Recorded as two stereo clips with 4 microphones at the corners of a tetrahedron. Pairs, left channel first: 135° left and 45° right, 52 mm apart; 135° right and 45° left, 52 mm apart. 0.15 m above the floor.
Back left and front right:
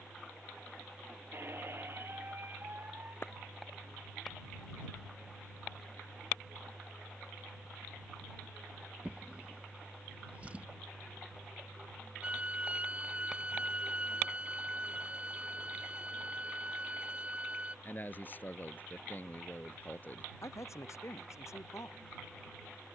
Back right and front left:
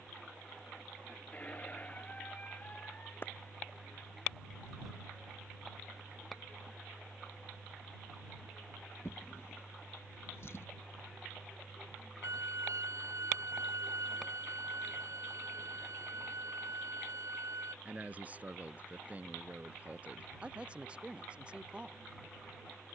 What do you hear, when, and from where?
1.3 s a squeak: 75° right
3.2 s a clap: straight behind
9.1 s a drawer: 105° right
12.2 s a violin: 25° left
17.9 s a man speaking: 95° left
20.4 s a man speaking: 115° left